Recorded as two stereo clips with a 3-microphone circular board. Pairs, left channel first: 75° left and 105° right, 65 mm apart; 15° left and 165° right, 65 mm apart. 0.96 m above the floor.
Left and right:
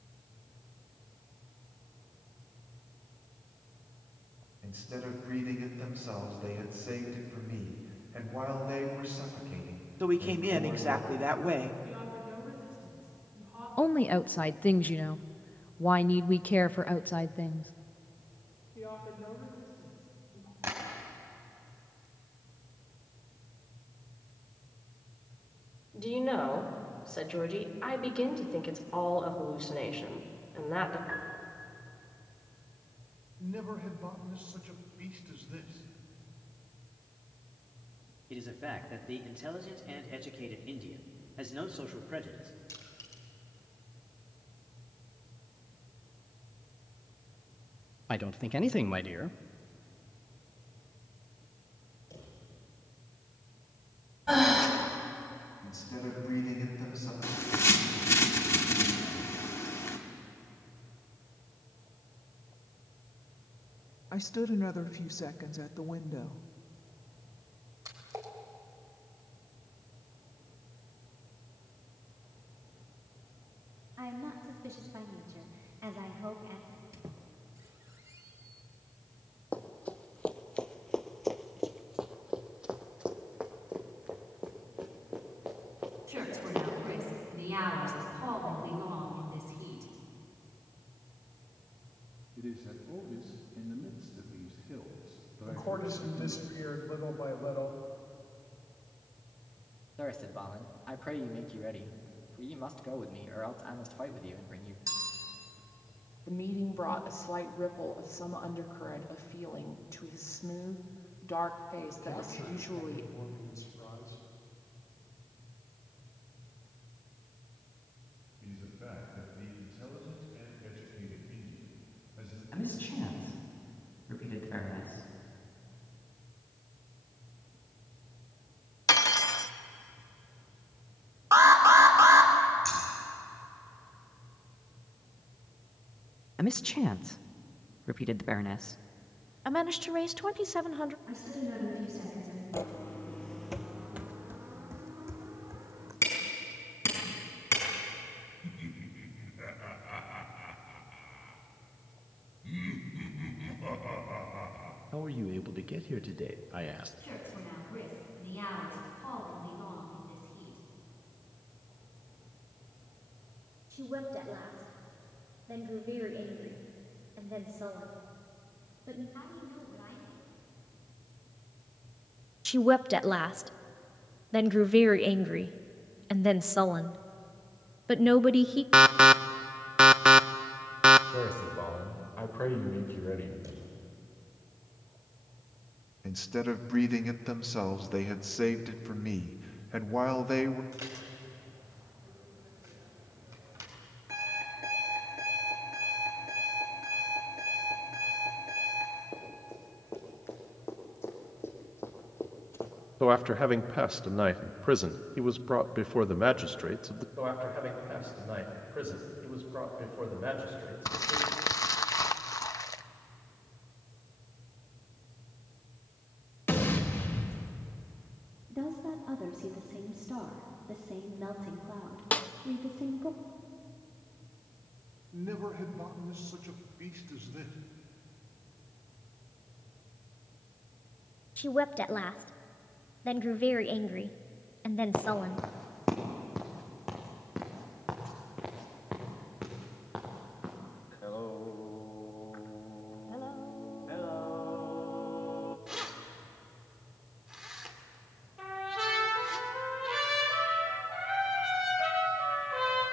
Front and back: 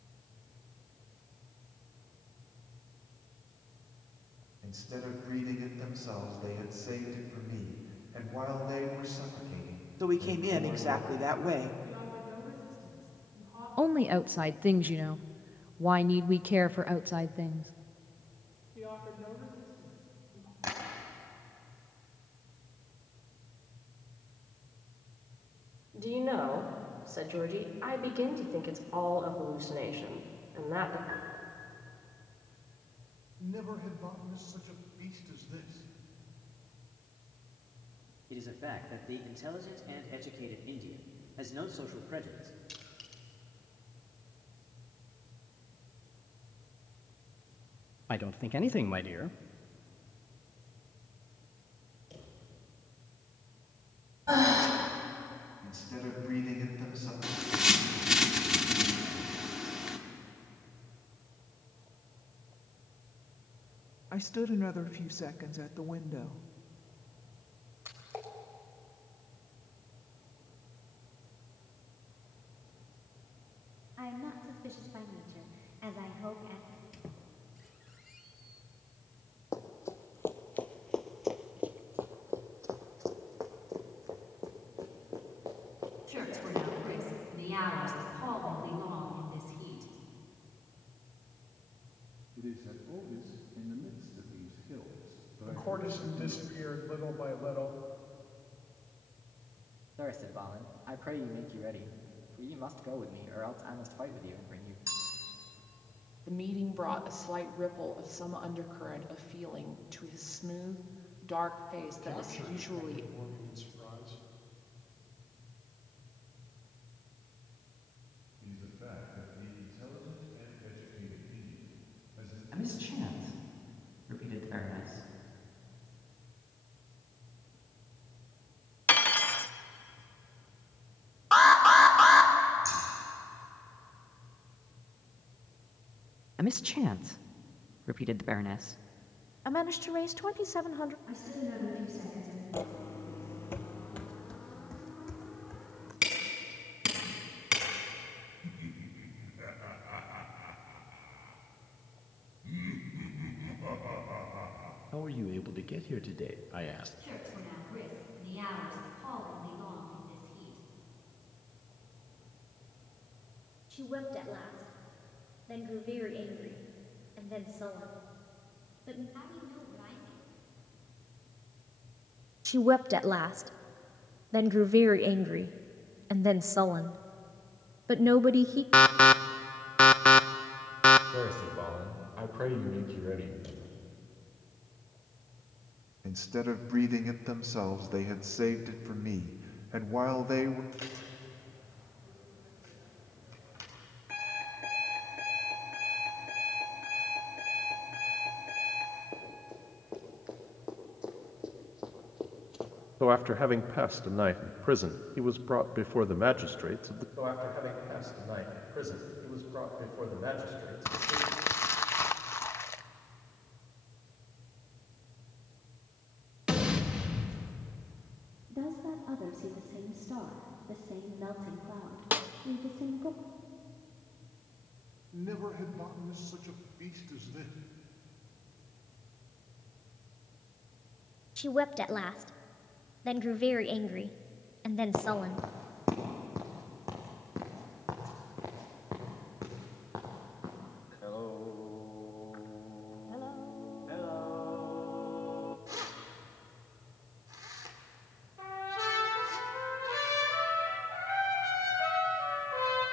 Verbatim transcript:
Instead of breathing it themselves, they had saved it for me, and while they were suffocating, So we they came in poured exactly water. that way. We offered no resistance. You hobbled. Only outside things, you know. Why need we care for outside things? We offered no resistance. You Do you know, said Georgie, I begin to think it's all a hallucination, and that... Never had botanists such a beast as this. It is a fact that the intelligent and educated Indian has no social prejudice. I don't think anything, my dear. Instead of breathing it themselves. I stood another few seconds at the window. I am not suspicious by nature, as I hope and... Shirts were now crisp, the hours appallingly long in this heat. It is at Otis, in the midst of these hills, that the courtesan disappeared little by little. Sir, said Balin, I pray you make you ready, for ye must go with me, or else I must fight with you and bring you. The meeting brought a slight ripple of some undercurrent of feeling to his smooth, dark face that was usually... before me in surprise. It is a fact that the intelligent and educated Indian has... A mischance, repeated the Baroness. A mischance, repeated the Baroness. I managed to raise twenty-seven hundred... I stood another few seconds at... How were you able to get here today? I asked. Shirts were now crisp, the hours appallingly long in this heat. She wept at last, then grew very angry, and then sullen. But how do you know what I think? She wept at last, then grew very angry, and then sullen. But nobody he... Sir, said Balin, I pray you make you ready. Instead of breathing it themselves, they had saved it for me, and while they were... So after having passed a night in prison, he was brought before the magistrates of the... So after having passed a night in prison, he was brought before the magistrates of the... Does that other see the same star, the same melting cloud, read the same book? Never had botanists such a beast as this. She wept at last, then grew very angry, and then sullen. Hello. Hello. Hello.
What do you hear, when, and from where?
4.6 s a man speaking: 160° right, 6 m
10.0 s a man speaking: 160° right, 1.6 m
11.8 s a woman speaking: 170° right, 10 m
13.8 s a woman speaking: 135° left, 0.5 m
18.8 s a woman speaking: 100° left, 3 m
20.6 s tapping: 150° right, 5 m
25.9 s a woman speaking: 155° left, 2.5 m
31.1 s a piano: 175° right, 3.5 m
33.4 s a man speaking: 170° right, 3 m
38.3 s a man speaking: 175° right, 2 m
42.7 s crushing: 100° left, 2.5 m
48.1 s a man speaking: 10° left, 0.6 m
52.1 s a drawer: 105° left, 9 m
54.3 s breathing: 175° left, 4 m
55.6 s a man speaking: 90° left, 8.5 m
57.2 s a bird: 115° left, 2 m
64.1 s a woman speaking: 60° left, 0.8 m
67.8 s a splash: 120° right, 3.5 m
74.0 s a woman speaking: 130° right, 2.5 m
76.7 s a squeak: 80° right, 2 m
79.5 s running footsteps: 15° left, 1.6 m; by 87.1 s 170° right, 5 m
86.1 s a woman speaking: 135° right, 9.5 m
92.4 s a man speaking: straight behind, 2.5 m
95.5 s a man speaking: 75° left, 4 m
100.0 s a man speaking: 150° left, 2 m
104.9 s a bell: 125° right, 4.5 m
106.3 s a woman speaking: 110° left, 1.9 m
112.0 s a man speaking: 105° left, 5 m
118.4 s a man speaking: straight behind, 4.5 m
122.5 s a man speaking: 135° left, 6.5 m
128.9 s cutlery clinking: 75° left, 0.8 m
131.3 s an alarm: 75° right, 3 m
132.7 s scissors: 165° left, 8 m
136.4 s a man speaking: 140° left, 0.5 m
139.4 s a woman speaking: 20° right, 0.6 m
141.1 s a woman speaking: 145° right, 8.5 m
142.5 s footsteps: 55° left, 1.6 m; by 145.9 s 75° right, 3.5 m
146.0 s hammering: 115° left, 5.5 m
148.4 s laughter: 165° left, 3.5 m
154.9 s a man speaking: 45° right, 1.0 m
157.0 s a woman speaking: 130° left, 10 m
163.7 s a woman speaking: 80° right, 2.5 m
169.1 s a woman speaking: 120° left, 7.5 m
172.4 s a woman speaking: 170° left, 0.6 m
178.7 s an alarm: 40° right, 0.7 m
181.1 s a man speaking: 130° left, 3.5 m
183.4 s a drawer: 85° right, 5.5 m
186.0 s a man speaking: 170° left, 1.2 m
190.7 s dishes clattering: 130° right, 4 m
194.1 s an alarm clock: 120° right, 6.5 m
199.1 s running footsteps: 125° left, 5 m; by 202.7 s 115° left, 1.8 m
203.0 s a man speaking: 175° right, 0.7 m
207.2 s a man speaking: 165° right, 5 m
210.8 s crumpling: 60° left, 0.6 m
216.5 s an explosion: 120° left, 1.8 m
218.5 s a woman speaking: 175° right, 2 m
222.1 s a snare drum: 135° left, 0.7 m
225.1 s a man speaking: 140° right, 2 m
231.4 s a woman speaking: 75° left, 0.6 m
234.9 s footsteps: 155° left, 3 m; by 240.5 s 175° right, 5.5 m
240.9 s singing: 45° left, 1.3 m
245.7 s keys jangling: 175° left, 2.5 m
248.4 s a trumpet: 175° left, 7.5 m